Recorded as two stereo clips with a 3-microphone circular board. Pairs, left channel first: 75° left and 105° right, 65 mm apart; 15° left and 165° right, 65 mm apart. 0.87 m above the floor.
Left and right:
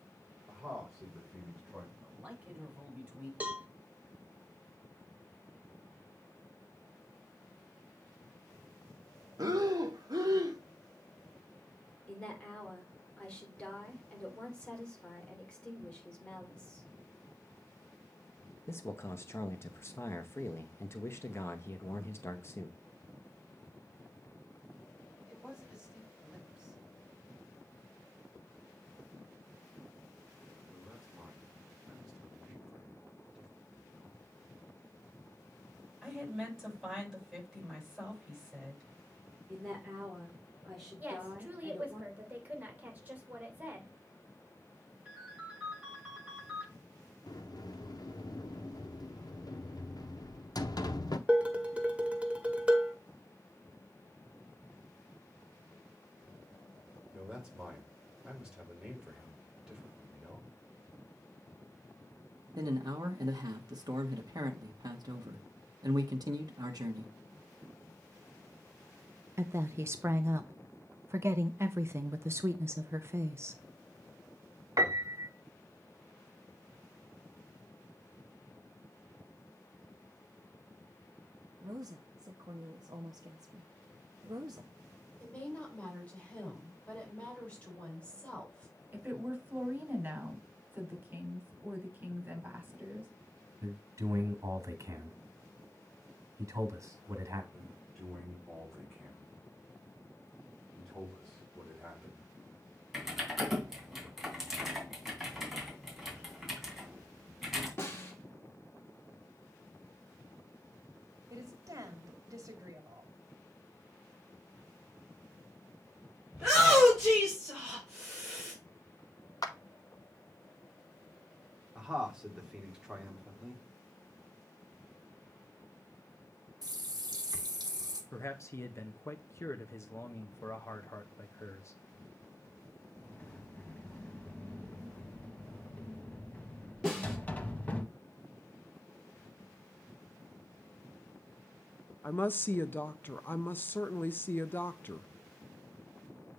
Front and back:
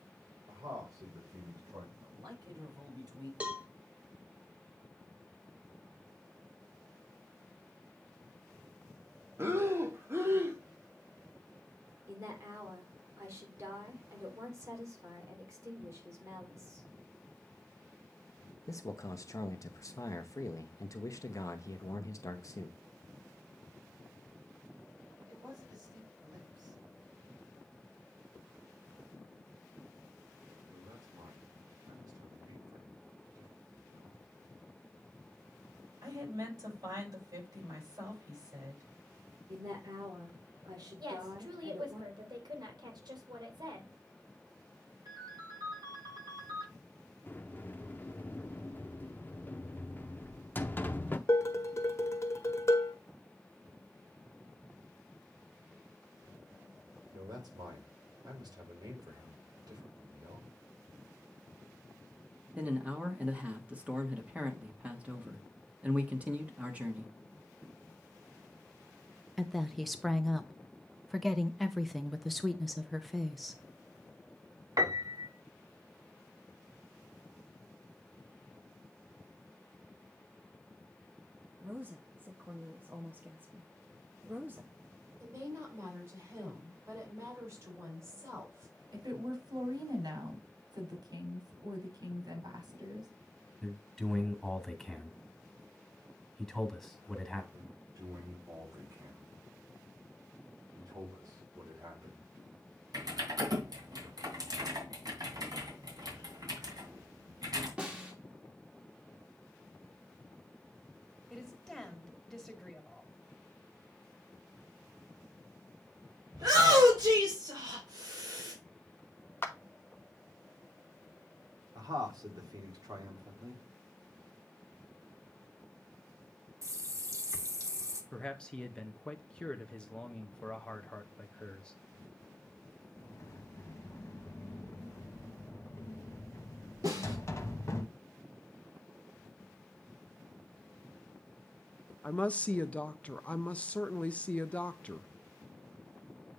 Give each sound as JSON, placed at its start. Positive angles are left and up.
{"t": 0.5, "sound": "a man speaking", "azimuth_deg": 175, "distance_m": 4.0}
{"t": 1.9, "sound": "a man speaking", "azimuth_deg": 180, "distance_m": 4.0}
{"t": 3.4, "sound": "a cowbell", "azimuth_deg": -125, "distance_m": 0.9}
{"t": 9.4, "sound": "breathing", "azimuth_deg": -115, "distance_m": 1.1}
{"t": 12.1, "sound": "a woman speaking", "azimuth_deg": 150, "distance_m": 3.5}
{"t": 18.7, "sound": "a man speaking", "azimuth_deg": 35, "distance_m": 0.9}
{"t": 25.3, "sound": "a man speaking", "azimuth_deg": 180, "distance_m": 4.5}
{"t": 30.7, "sound": "a man speaking", "azimuth_deg": 170, "distance_m": 5.5}
{"t": 36.0, "sound": "a woman speaking", "azimuth_deg": 170, "distance_m": 6.5}
{"t": 39.5, "sound": "a woman speaking", "azimuth_deg": 170, "distance_m": 2.5}
{"t": 41.0, "sound": "a woman speaking", "azimuth_deg": -170, "distance_m": 3.0}
{"t": 45.0, "sound": "a ringtone", "azimuth_deg": 175, "distance_m": 5.5}
{"t": 47.3, "sound": "a sliding door", "azimuth_deg": 75, "distance_m": 0.7}
{"t": 51.3, "sound": "dishes clattering", "azimuth_deg": -35, "distance_m": 1.1}
{"t": 57.1, "sound": "a man speaking", "azimuth_deg": 175, "distance_m": 4.0}
{"t": 62.6, "sound": "a man speaking", "azimuth_deg": -95, "distance_m": 1.1}
{"t": 69.4, "sound": "a woman speaking", "azimuth_deg": -75, "distance_m": 0.6}
{"t": 74.8, "sound": "a piano", "azimuth_deg": -140, "distance_m": 1.2}
{"t": 81.6, "sound": "a woman speaking", "azimuth_deg": -105, "distance_m": 0.8}
{"t": 85.2, "sound": "a woman speaking", "azimuth_deg": 145, "distance_m": 3.5}
{"t": 88.9, "sound": "a woman speaking", "azimuth_deg": -165, "distance_m": 3.0}
{"t": 93.6, "sound": "a man speaking", "azimuth_deg": -70, "distance_m": 2.0}
{"t": 97.5, "sound": "a man speaking", "azimuth_deg": 160, "distance_m": 3.5}
{"t": 102.9, "sound": "typing on a keyboard", "azimuth_deg": 170, "distance_m": 3.0}
{"t": 107.8, "sound": "a snare drum", "azimuth_deg": 125, "distance_m": 1.9}
{"t": 111.3, "sound": "a woman speaking", "azimuth_deg": -70, "distance_m": 1.8}
{"t": 116.3, "sound": "a shout", "azimuth_deg": 170, "distance_m": 3.5}
{"t": 119.4, "sound": "a clap", "azimuth_deg": 70, "distance_m": 1.0}
{"t": 121.8, "sound": "a man speaking", "azimuth_deg": 175, "distance_m": 1.9}
{"t": 126.6, "sound": "a running tap", "azimuth_deg": -125, "distance_m": 1.3}
{"t": 128.1, "sound": "a man speaking", "azimuth_deg": 85, "distance_m": 0.7}
{"t": 133.0, "sound": "a sliding door", "azimuth_deg": 20, "distance_m": 0.9}
{"t": 136.8, "sound": "a snare drum", "azimuth_deg": 165, "distance_m": 5.5}
{"t": 142.0, "sound": "a woman speaking", "azimuth_deg": 65, "distance_m": 0.5}